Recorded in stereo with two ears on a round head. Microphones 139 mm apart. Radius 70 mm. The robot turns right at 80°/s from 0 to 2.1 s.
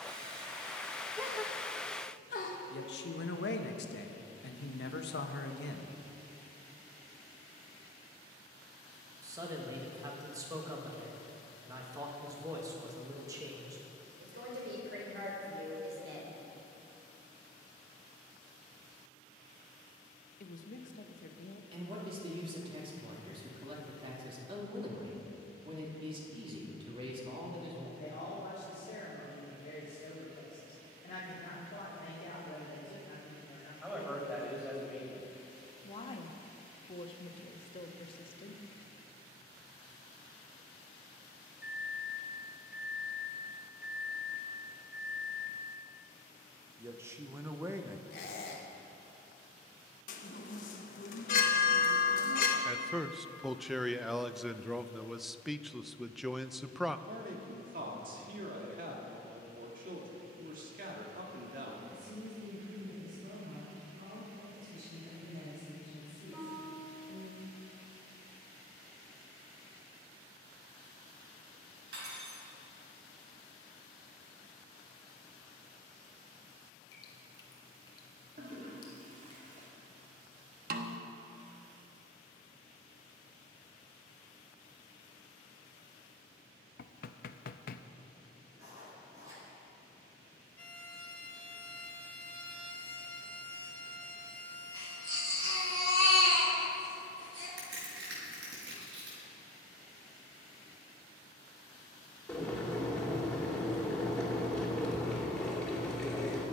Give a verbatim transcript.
Yet she went away next day, and he never saw her again. Suddenly, the captain spoke up again, and I thought his voice was a little changed. It's going to be pretty hard for you, isn't it? It was mixed up with your bill. And what is the use of tax collectors who collect the taxes unwillingly when it is easy to raise all that is wrong? They all watch the ceremony in very sober places, and I could not quite make out whether they took nothing or not. However, that is as it is. Why? Foolish Mitchell is still persistent. Yet she went away next. At first, Pulcheria Alexandrovna was speechless with joy and surprise. Thoughts, here I have four children who were scattered up and down.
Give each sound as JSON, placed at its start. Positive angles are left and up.
{"t": 1.2, "sound": "a gasp", "side_deg": -20, "distance_m": 1.7}
{"t": 2.7, "sound": "a man speaking", "side_deg": 80, "distance_m": 1.3}
{"t": 9.2, "sound": "a man speaking", "side_deg": -20, "distance_m": 1.7}
{"t": 14.2, "sound": "a woman speaking", "side_deg": -85, "distance_m": 5.0}
{"t": 20.4, "sound": "a woman speaking", "side_deg": 55, "distance_m": 1.2}
{"t": 21.7, "sound": "a man speaking", "side_deg": -35, "distance_m": 3.0}
{"t": 28.0, "sound": "a man speaking", "side_deg": 45, "distance_m": 3.0}
{"t": 33.8, "sound": "a man speaking", "side_deg": -10, "distance_m": 5.0}
{"t": 35.8, "sound": "a woman speaking", "side_deg": 35, "distance_m": 1.4}
{"t": 41.6, "sound": "a microwave", "side_deg": -10, "distance_m": 1.7}
{"t": 46.8, "sound": "a man speaking", "side_deg": -15, "distance_m": 1.1}
{"t": 48.1, "sound": "a squeak", "side_deg": 65, "distance_m": 2.0}
{"t": 50.1, "sound": "a chime", "side_deg": 50, "distance_m": 1.4}
{"t": 52.6, "sound": "a man speaking", "side_deg": 0, "distance_m": 0.5}
{"t": 57.1, "sound": "a man speaking", "side_deg": -55, "distance_m": 2.0}
{"t": 61.9, "sound": "a woman speaking", "side_deg": -55, "distance_m": 5.0}
{"t": 66.3, "sound": "a piano", "side_deg": -15, "distance_m": 5.5}
{"t": 71.9, "sound": "cutlery clinking", "side_deg": -85, "distance_m": 5.5}
{"t": 76.9, "sound": "dripping", "side_deg": 30, "distance_m": 2.0}
{"t": 78.4, "sound": "a toilet flushing", "side_deg": -50, "distance_m": 3.0}
{"t": 80.7, "sound": "a snare drum", "side_deg": -65, "distance_m": 1.1}
{"t": 86.8, "sound": "knocking", "side_deg": 60, "distance_m": 0.6}
{"t": 88.5, "sound": "writing", "side_deg": -20, "distance_m": 5.0}
{"t": 90.6, "sound": "a violin", "side_deg": 10, "distance_m": 3.0}
{"t": 94.7, "sound": "a baby crying", "side_deg": -25, "distance_m": 6.0}
{"t": 97.6, "sound": "a crack", "side_deg": -85, "distance_m": 6.0}
{"t": 102.3, "sound": "boiling", "side_deg": 5, "distance_m": 3.0}